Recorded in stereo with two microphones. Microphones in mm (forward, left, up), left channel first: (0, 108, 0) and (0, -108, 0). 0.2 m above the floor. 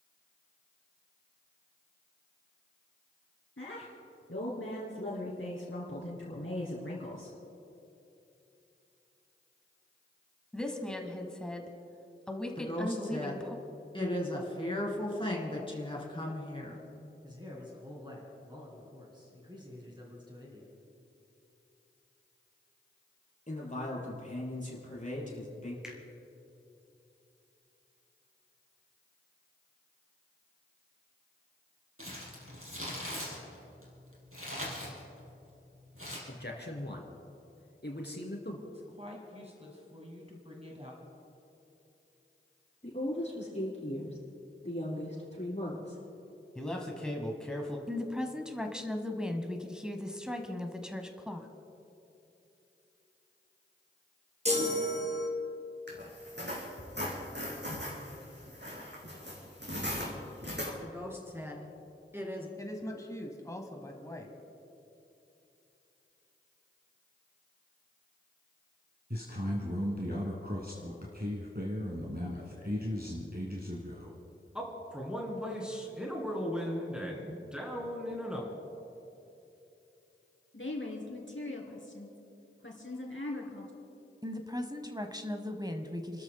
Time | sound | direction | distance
3.6 | a woman speaking | 65° left (ahead or behind) | 3 m
10.5 | a woman speaking | 5° left (ahead or behind) | 1.5 m
12.6 | a woman speaking | 25° left (ahead or behind) | 3 m
17.2 | a man speaking | 20° right (ahead or behind) | 2.5 m
23.5 | a man speaking | 35° left (ahead or behind) | 5 m
25.8 | a finger snap | 5° right (ahead or behind) | 3 m
32.0 | crumpling | 80° right | 4.5 m
36.3 | a man speaking | 50° left (ahead or behind) | 3 m
38.7 | a woman speaking | 30° right (ahead or behind) | 1.8 m
42.8 | a woman speaking | 30° left (ahead or behind) | 6.5 m
46.5 | a man speaking | 5° left (ahead or behind) | 1.5 m
47.9 | a woman speaking | 5° right (ahead or behind) | 1.1 m
54.5 | a chime | 30° right (ahead or behind) | 2.5 m
55.9 | a squeak | 55° right (ahead or behind) | 3.5 m
60.8 | a woman speaking | 10° right (ahead or behind) | 3 m
62.6 | a woman speaking | 15° left (ahead or behind) | 1.3 m
69.1 | a man speaking | 45° right (ahead or behind) | 1.7 m
74.5 | a man speaking | 5° right (ahead or behind) | 2.5 m
80.5 | a woman speaking | 65° left (ahead or behind) | 3.5 m
84.2 | a woman speaking | 20° right (ahead or behind) | 1.0 m